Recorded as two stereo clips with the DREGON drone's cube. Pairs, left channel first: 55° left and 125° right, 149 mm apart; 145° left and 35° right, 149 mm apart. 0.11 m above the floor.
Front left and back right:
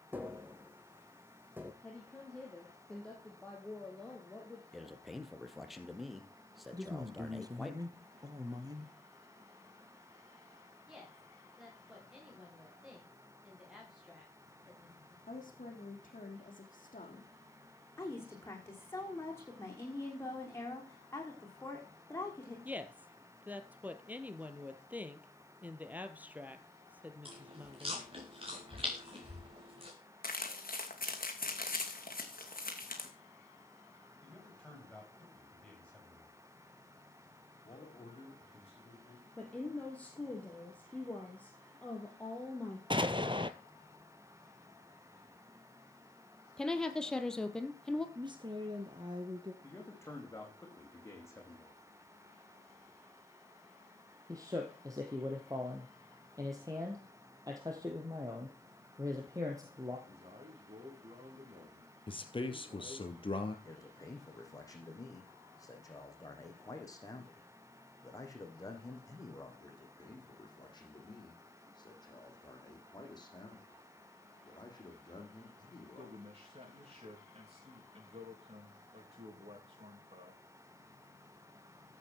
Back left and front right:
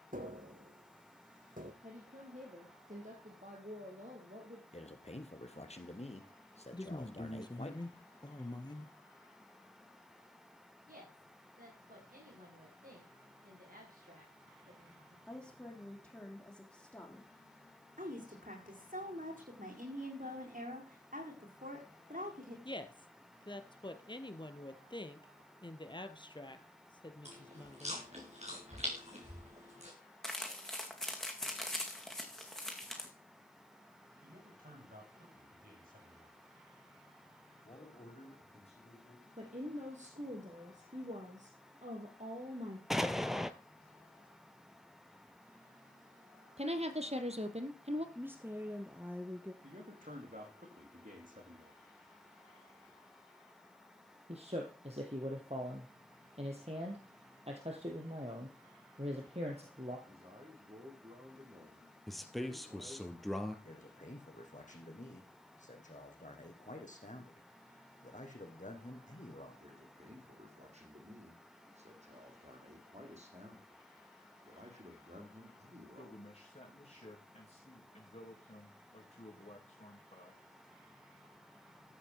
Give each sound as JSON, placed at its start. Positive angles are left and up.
{"t": 0.1, "sound": "tapping", "azimuth_deg": -45, "distance_m": 1.5}
{"t": 1.8, "sound": "a woman speaking", "azimuth_deg": -25, "distance_m": 3.0}
{"t": 4.7, "sound": "a man speaking", "azimuth_deg": 145, "distance_m": 1.9}
{"t": 6.7, "sound": "a man speaking", "azimuth_deg": -175, "distance_m": 1.8}
{"t": 10.9, "sound": "a woman speaking", "azimuth_deg": -40, "distance_m": 7.5}
{"t": 15.3, "sound": "a woman speaking", "azimuth_deg": 70, "distance_m": 3.0}
{"t": 18.0, "sound": "a woman speaking", "azimuth_deg": -20, "distance_m": 5.5}
{"t": 22.6, "sound": "a woman speaking", "azimuth_deg": 165, "distance_m": 1.5}
{"t": 27.2, "sound": "chewing", "azimuth_deg": -75, "distance_m": 5.0}
{"t": 30.2, "sound": "crumpling", "azimuth_deg": 60, "distance_m": 2.5}
{"t": 34.2, "sound": "a man speaking", "azimuth_deg": -30, "distance_m": 9.5}
{"t": 37.6, "sound": "a man speaking", "azimuth_deg": 100, "distance_m": 5.0}
{"t": 39.4, "sound": "a woman speaking", "azimuth_deg": -25, "distance_m": 2.5}
{"t": 42.9, "sound": "an explosion", "azimuth_deg": -120, "distance_m": 0.8}
{"t": 46.6, "sound": "a woman speaking", "azimuth_deg": -30, "distance_m": 1.6}
{"t": 48.1, "sound": "a woman speaking", "azimuth_deg": -100, "distance_m": 1.3}
{"t": 49.6, "sound": "a man speaking", "azimuth_deg": -15, "distance_m": 4.5}
{"t": 54.3, "sound": "a man speaking", "azimuth_deg": -65, "distance_m": 2.0}
{"t": 60.1, "sound": "a man speaking", "azimuth_deg": -80, "distance_m": 5.5}
{"t": 62.1, "sound": "a man speaking", "azimuth_deg": 55, "distance_m": 1.9}
{"t": 63.6, "sound": "a man speaking", "azimuth_deg": 120, "distance_m": 3.5}
{"t": 69.6, "sound": "a man speaking", "azimuth_deg": 0, "distance_m": 4.0}
{"t": 76.0, "sound": "a man speaking", "azimuth_deg": -170, "distance_m": 5.5}